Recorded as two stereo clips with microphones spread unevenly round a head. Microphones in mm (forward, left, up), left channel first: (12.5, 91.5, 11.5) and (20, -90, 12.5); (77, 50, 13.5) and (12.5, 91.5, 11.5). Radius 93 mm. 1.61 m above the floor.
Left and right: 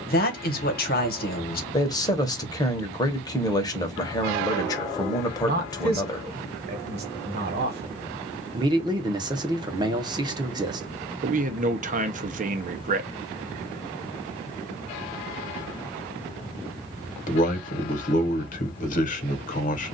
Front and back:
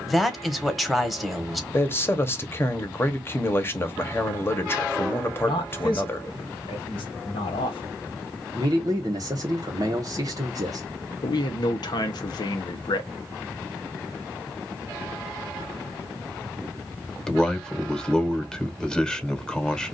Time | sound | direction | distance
0.1 | a man speaking | 55° left | 1.2 m
1.7 | a man speaking | 25° left | 1.0 m
5.4 | a man speaking | 50° right | 1.3 m
8.5 | a man speaking | 155° right | 0.8 m
11.2 | a man speaking | 50° right | 0.6 m
17.3 | a man speaking | 45° left | 1.1 m